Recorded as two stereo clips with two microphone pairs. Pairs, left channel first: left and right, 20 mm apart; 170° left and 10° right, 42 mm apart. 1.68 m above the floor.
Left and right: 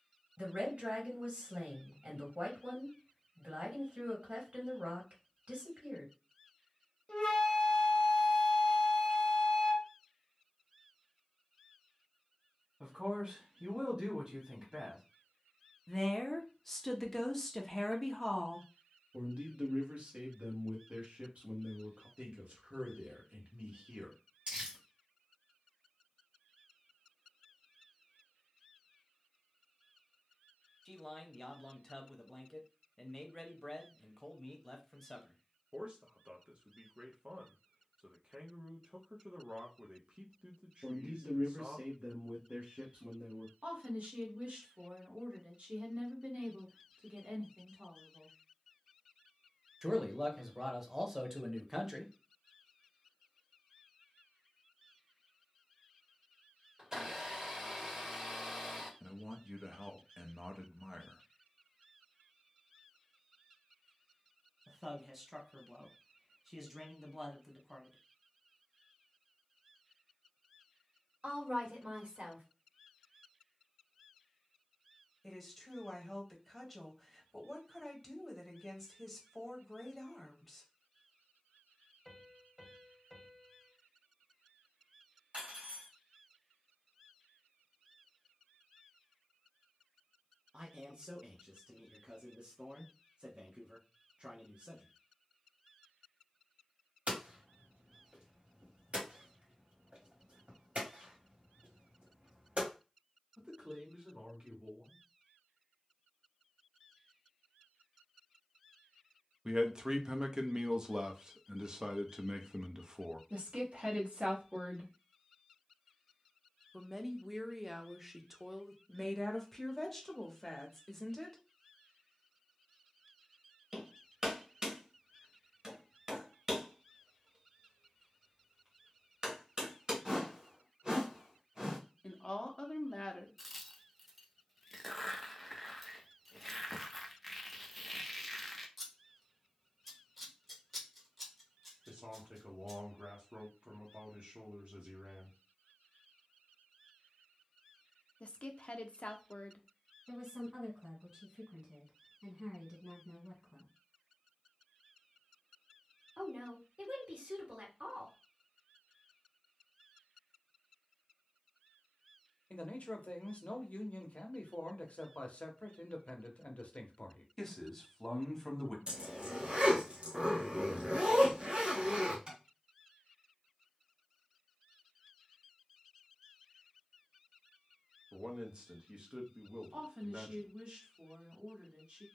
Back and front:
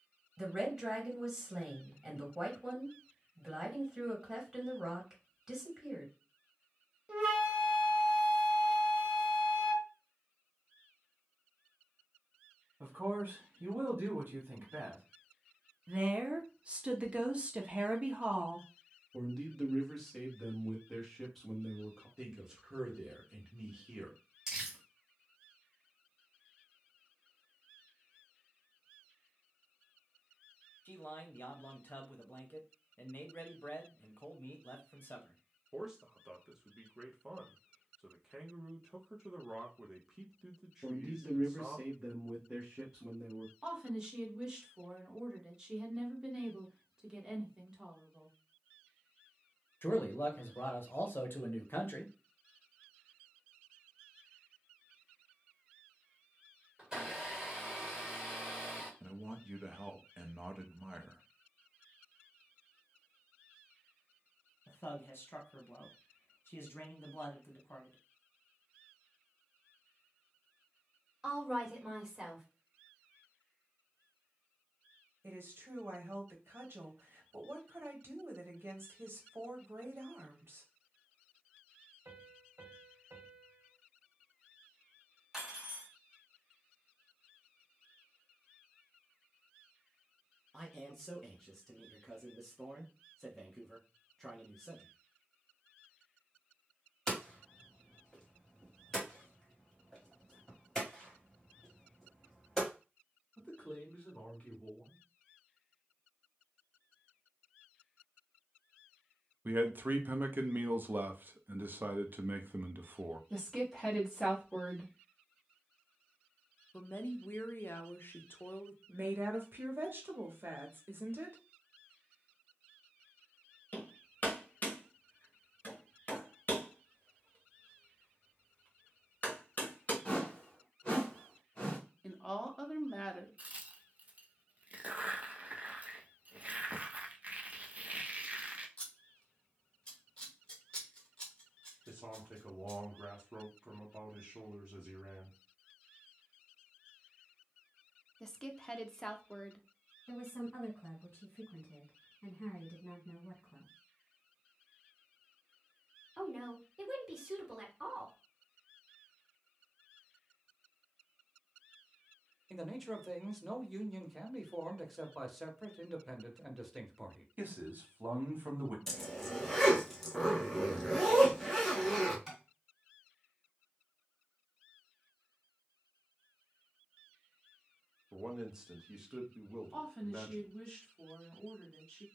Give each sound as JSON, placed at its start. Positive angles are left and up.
{"t": 0.4, "sound": "a woman speaking", "azimuth_deg": -95, "distance_m": 1.7}
{"t": 7.1, "sound": "a flute", "azimuth_deg": 55, "distance_m": 0.8}
{"t": 12.8, "sound": "a man speaking", "azimuth_deg": -30, "distance_m": 1.1}
{"t": 15.9, "sound": "a woman speaking", "azimuth_deg": 30, "distance_m": 0.7}
{"t": 19.1, "sound": "a man speaking", "azimuth_deg": -110, "distance_m": 1.0}
{"t": 22.2, "sound": "a man speaking", "azimuth_deg": -90, "distance_m": 1.1}
{"t": 24.5, "sound": "crumpling", "azimuth_deg": -90, "distance_m": 2.0}
{"t": 30.9, "sound": "a man speaking", "azimuth_deg": 160, "distance_m": 0.8}
{"t": 35.7, "sound": "a man speaking", "azimuth_deg": -90, "distance_m": 0.5}
{"t": 40.8, "sound": "a man speaking", "azimuth_deg": -90, "distance_m": 0.8}
{"t": 43.6, "sound": "a woman speaking", "azimuth_deg": -85, "distance_m": 1.0}
{"t": 49.8, "sound": "a man speaking", "azimuth_deg": -165, "distance_m": 0.8}
{"t": 56.8, "sound": "a blender", "azimuth_deg": -65, "distance_m": 1.5}
{"t": 59.0, "sound": "a man speaking", "azimuth_deg": -50, "distance_m": 0.6}
{"t": 64.7, "sound": "a man speaking", "azimuth_deg": -170, "distance_m": 1.0}
{"t": 71.2, "sound": "a woman speaking", "azimuth_deg": -90, "distance_m": 1.4}
{"t": 75.2, "sound": "a woman speaking", "azimuth_deg": 5, "distance_m": 1.1}
{"t": 82.0, "sound": "a piano", "azimuth_deg": -5, "distance_m": 1.1}
{"t": 85.3, "sound": "cutlery clinking", "azimuth_deg": -90, "distance_m": 1.9}
{"t": 90.5, "sound": "a man speaking", "azimuth_deg": -110, "distance_m": 0.9}
{"t": 97.1, "sound": "hammering", "azimuth_deg": -115, "distance_m": 1.5}
{"t": 103.4, "sound": "a man speaking", "azimuth_deg": -135, "distance_m": 1.2}
{"t": 109.5, "sound": "a man speaking", "azimuth_deg": -35, "distance_m": 0.5}
{"t": 113.3, "sound": "a woman speaking", "azimuth_deg": -110, "distance_m": 1.1}
{"t": 116.7, "sound": "a woman speaking", "azimuth_deg": -175, "distance_m": 0.5}
{"t": 118.9, "sound": "a woman speaking", "azimuth_deg": 15, "distance_m": 0.8}
{"t": 123.7, "sound": "hammering", "azimuth_deg": -150, "distance_m": 1.1}
{"t": 130.1, "sound": "a whoosh", "azimuth_deg": -135, "distance_m": 1.4}
{"t": 132.0, "sound": "a woman speaking", "azimuth_deg": 90, "distance_m": 0.6}
{"t": 133.4, "sound": "a crack", "azimuth_deg": 5, "distance_m": 0.5}
{"t": 138.8, "sound": "scissors", "azimuth_deg": 180, "distance_m": 1.1}
{"t": 141.9, "sound": "a man speaking", "azimuth_deg": -80, "distance_m": 0.9}
{"t": 148.2, "sound": "a woman speaking", "azimuth_deg": 90, "distance_m": 0.6}
{"t": 150.1, "sound": "a woman speaking", "azimuth_deg": -145, "distance_m": 1.7}
{"t": 156.2, "sound": "a woman speaking", "azimuth_deg": -90, "distance_m": 1.2}
{"t": 162.5, "sound": "a man speaking", "azimuth_deg": 80, "distance_m": 0.7}
{"t": 167.4, "sound": "a man speaking", "azimuth_deg": 20, "distance_m": 1.0}
{"t": 168.9, "sound": "a zipper", "azimuth_deg": -110, "distance_m": 0.9}
{"t": 172.3, "sound": "tapping", "azimuth_deg": -105, "distance_m": 2.0}
{"t": 178.1, "sound": "a man speaking", "azimuth_deg": -80, "distance_m": 0.7}
{"t": 179.7, "sound": "a woman speaking", "azimuth_deg": -120, "distance_m": 1.2}